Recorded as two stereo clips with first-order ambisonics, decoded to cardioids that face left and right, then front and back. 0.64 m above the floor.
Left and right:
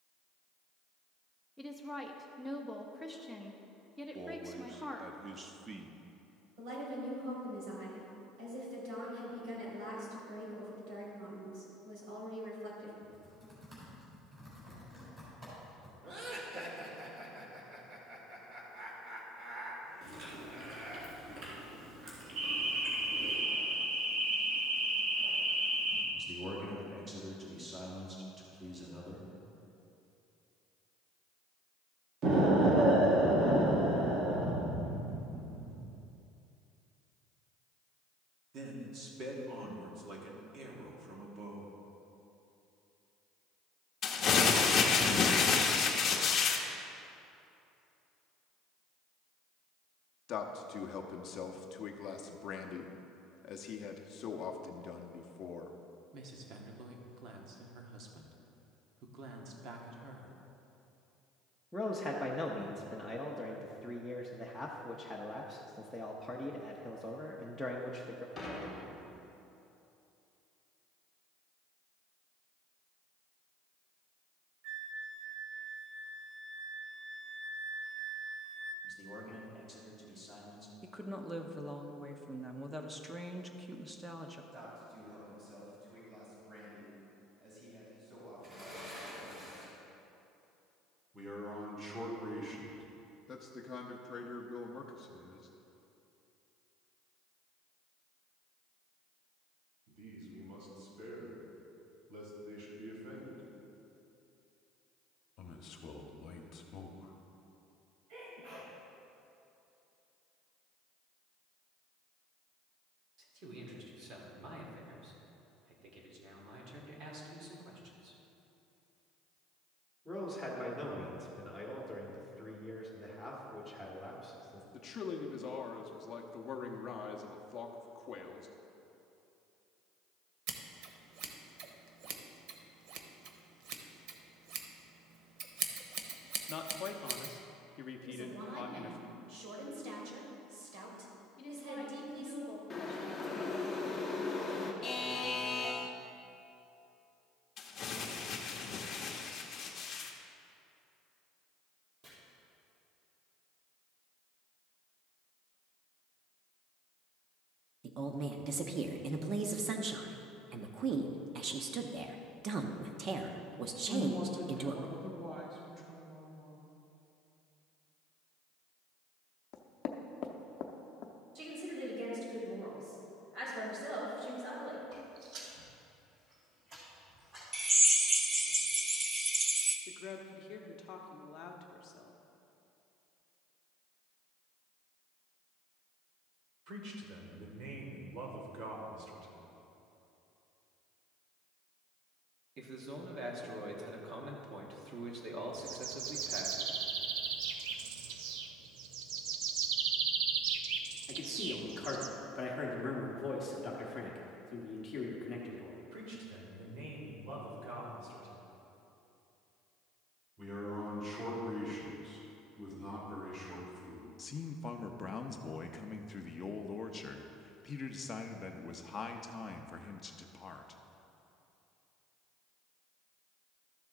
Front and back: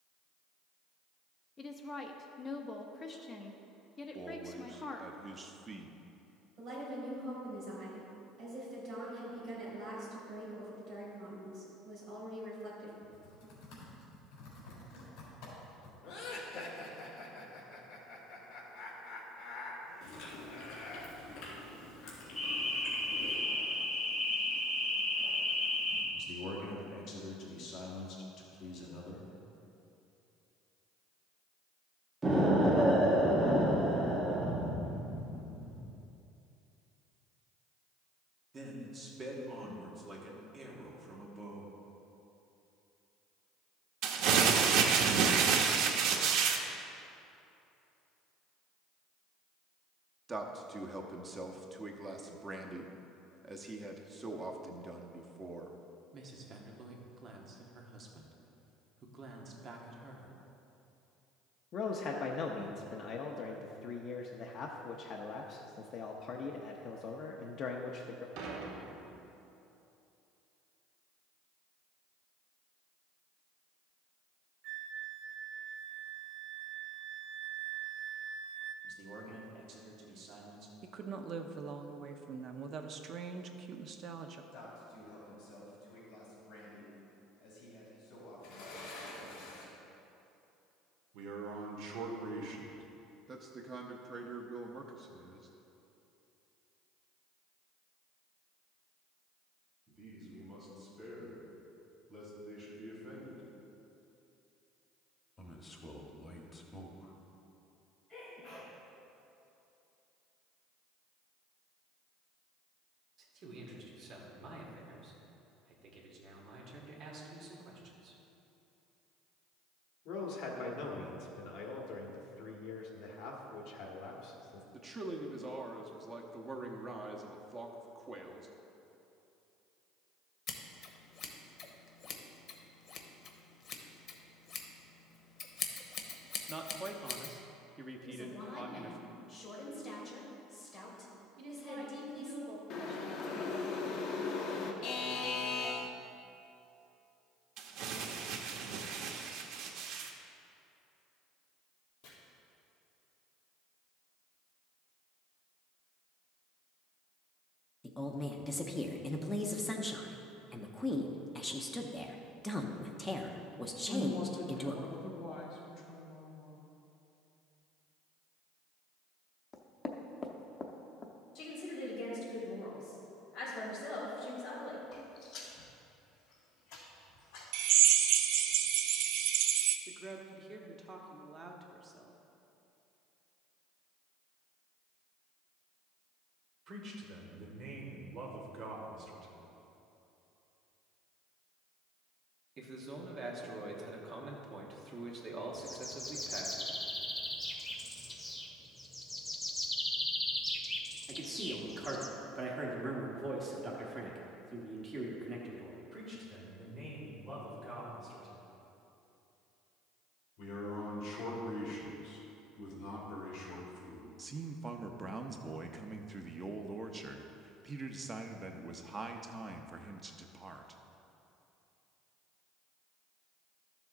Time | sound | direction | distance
1.6 | a woman speaking | 5° right | 0.7 m
4.2 | a man speaking | 135° right | 0.6 m
6.6 | a woman speaking | 120° right | 3.5 m
13.0 | typing on a keyboard | 20° right | 3.5 m
16.0 | laughter | 45° right | 2 m
20.0 | chewing | 40° right | 3 m
22.4 | an alarm | 80° right | 3.5 m
26.1 | a man speaking | 20° right | 1.4 m
32.2 | an explosion | 110° right | 1.3 m
38.5 | a man speaking | 120° right | 1.4 m
44.0 | crumpling | 150° left | 0.8 m
50.3 | a man speaking | 115° left | 0.7 m
56.1 | a woman speaking | 125° right | 1.0 m
61.7 | a man speaking | 5° left | 0.6 m
68.4 | dishes clattering | 175° right | 1.8 m
74.6 | a flute | 135° right | 0.7 m
78.8 | a man speaking | 170° right | 1.7 m
80.8 | a woman speaking | 165° right | 0.6 m
84.5 | a man speaking | 35° right | 3.5 m
88.4 | a sliding door | 25° right | 2.5 m
91.1 | a man speaking | 165° right | 1.5 m
93.3 | a man speaking | 145° left | 0.7 m
99.9 | a man speaking | 95° right | 3 m
105.4 | a man speaking | 70° left | 1.0 m
108.1 | a sneeze | 80° right | 3 m
113.2 | a man speaking | 130° right | 1.9 m
120.0 | a man speaking | 5° right | 1.6 m
124.7 | a man speaking | 120° left | 0.8 m
130.5 | scissors | 60° right | 0.8 m
136.5 | a man speaking | 110° left | 0.7 m
138.0 | a woman speaking | 75° right | 2 m
141.4 | a woman speaking | 155° left | 1.4 m
142.7 | boiling | 15° left | 0.9 m
144.8 | a buzzer | 20° left | 1.3 m
147.6 | crumpling | 150° left | 0.9 m
152.0 | chopping | 30° right | 3.5 m
157.8 | a woman speaking | 75° right | 0.7 m
163.9 | a woman speaking | 30° right | 1.9 m
169.5 | knocking | 65° left | 0.6 m
171.3 | a woman speaking | 45° right | 3.5 m
174.9 | footsteps | 55° right | 1.4 m
177.5 | a drill | 165° right | 0.5 m
179.9 | a woman speaking | 110° left | 0.9 m
186.7 | a man speaking | 125° right | 1.7 m
192.6 | a man speaking | 130° right | 1.1 m
195.5 | a bird | 85° right | 0.6 m
201.1 | a man speaking | 125° left | 1.1 m
205.9 | a man speaking | 95° right | 2.5 m
210.4 | a man speaking | 25° right | 2.5 m
214.2 | a man speaking | 130° left | 0.5 m